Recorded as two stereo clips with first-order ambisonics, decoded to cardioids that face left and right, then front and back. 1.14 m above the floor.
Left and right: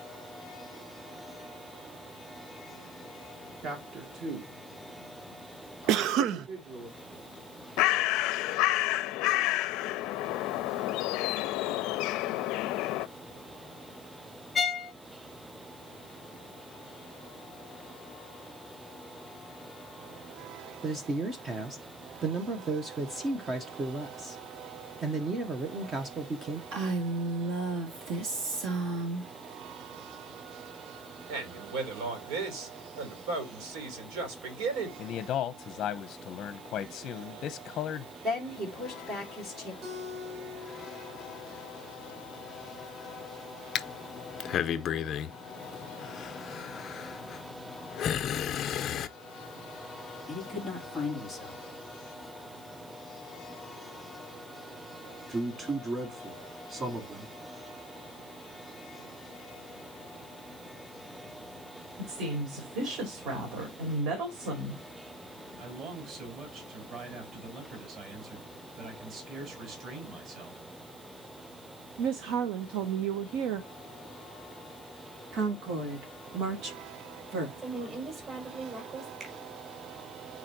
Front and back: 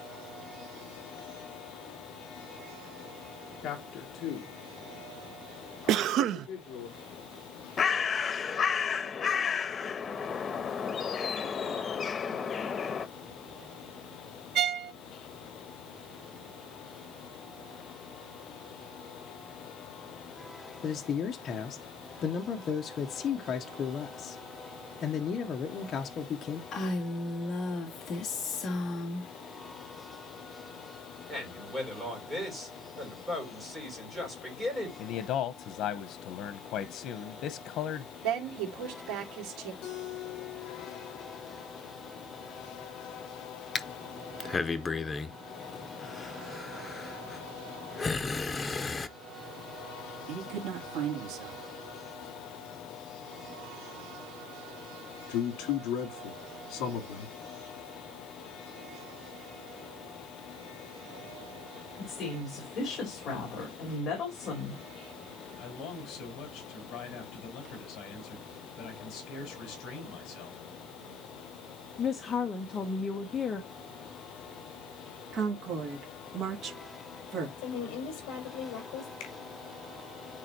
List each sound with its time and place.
3.6 s a man speaking: 45° right, 1.4 m; by 6.9 s 60° right, 3.5 m
5.9 s a cough: 130° right, 0.5 m
7.8 s a bird: 65° left, 0.5 m
14.6 s a violin: 165° left, 0.8 m
20.8 s a man speaking: 35° right, 0.7 m
26.7 s a woman speaking: 65° right, 1.9 m
31.3 s a man speaking: 95° right, 3.5 m
35.0 s a man speaking: 40° left, 0.7 m
38.2 s a woman speaking: 165° right, 3 m
39.8 s a guitar: 50° right, 5.5 m
43.8 s breathing: 65° left, 0.5 m
50.3 s a man speaking: 175° right, 2.5 m
55.3 s a man speaking: 25° right, 3 m
62.0 s a woman speaking: 60° right, 4 m
65.6 s a man speaking: 45° right, 5.5 m
72.0 s a woman speaking: 70° right, 1.0 m
75.3 s a woman speaking: 125° right, 2 m
77.6 s a woman speaking: 25° right, 5.5 m
79.2 s a finger snap: 30° right, 4 m